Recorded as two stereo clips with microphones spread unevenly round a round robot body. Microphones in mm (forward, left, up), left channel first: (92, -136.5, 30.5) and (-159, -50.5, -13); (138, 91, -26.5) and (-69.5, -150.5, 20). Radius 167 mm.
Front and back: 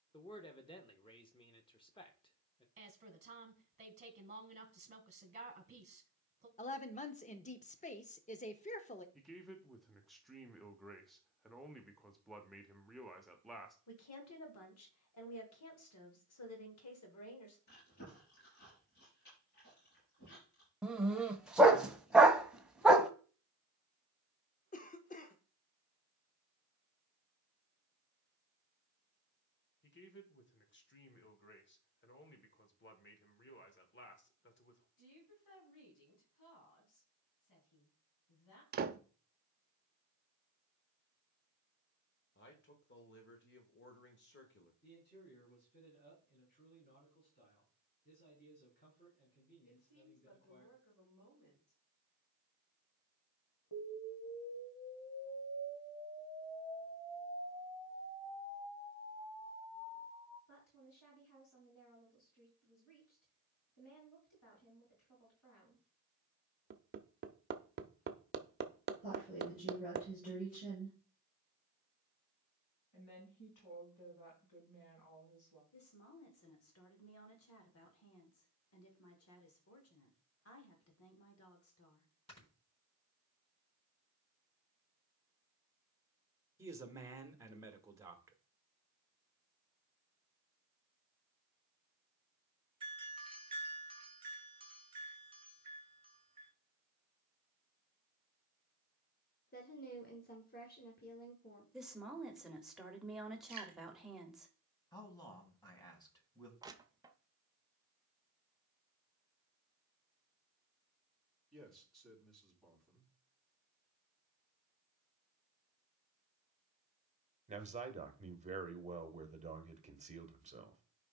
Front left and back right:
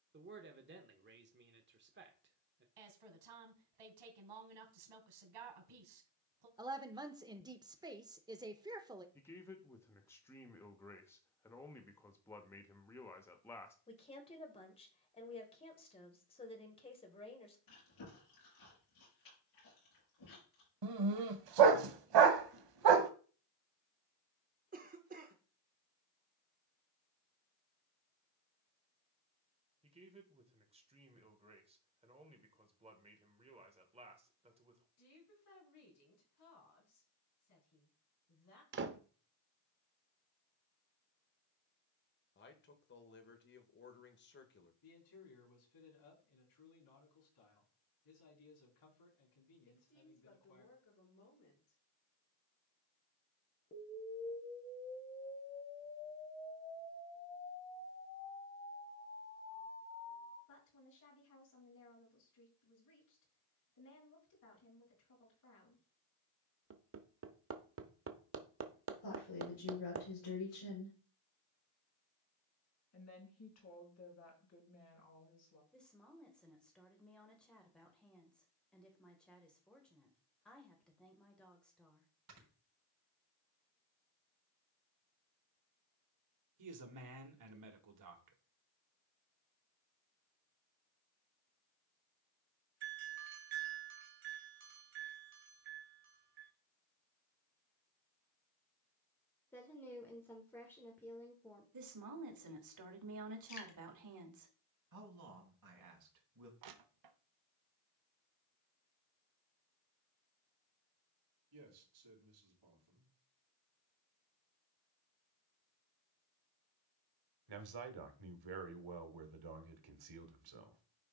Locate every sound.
0.1 s a man speaking: 90° right, 0.9 m
2.8 s a woman speaking: 135° right, 2.5 m
6.6 s a woman speaking: 50° right, 0.7 m
9.2 s a man speaking: 95° left, 0.8 m
13.9 s a woman speaking: 10° right, 1.8 m
17.7 s chewing: 25° left, 5.5 m
20.8 s a dog barking: 110° right, 1.0 m
24.7 s a cough: 70° right, 0.9 m
29.8 s a man speaking: 55° right, 1.7 m
35.0 s a woman speaking: 10° left, 3.5 m
38.7 s a door slam: 175° left, 0.6 m
42.4 s a man speaking: 25° left, 1.3 m
44.8 s a man speaking: 45° left, 3.5 m
49.6 s a woman speaking: 15° left, 5 m
53.7 s an explosion: 15° right, 1.8 m
60.5 s a woman speaking: 25° left, 5.5 m
66.7 s hammering: straight behind, 0.7 m
69.0 s a woman speaking: 45° left, 6.5 m
72.9 s a woman speaking: 10° left, 4.5 m
75.7 s a woman speaking: 30° right, 1.7 m
82.3 s snoring: 90° right, 4 m
86.6 s a man speaking: 130° right, 1.7 m
92.8 s a doorbell: 165° right, 1.6 m
99.5 s a woman speaking: 5° right, 1.4 m
101.7 s a woman speaking: 120° right, 1.8 m
103.5 s dripping: 100° left, 1.5 m
104.9 s a man speaking: 95° right, 3 m
106.6 s crushing: 130° right, 0.8 m
111.5 s a man speaking: 110° right, 3.5 m
117.5 s a man speaking: 140° right, 1.5 m